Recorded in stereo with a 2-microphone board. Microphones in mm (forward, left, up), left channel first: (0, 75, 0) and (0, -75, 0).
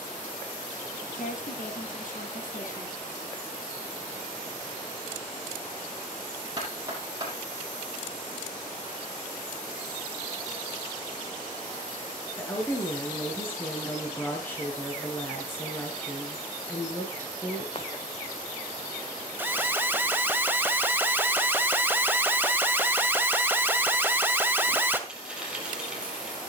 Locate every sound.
1.1 s a woman speaking: 65° left (ahead or behind), 2.5 m
6.6 s knocking: 25° right (ahead or behind), 7 m
12.3 s a woman speaking: 15° left (ahead or behind), 4 m
17.8 s footsteps: 40° left (ahead or behind), 2 m
19.4 s an alarm: 15° right (ahead or behind), 1.5 m
25.1 s a dropped coin: 5° right (ahead or behind), 4.5 m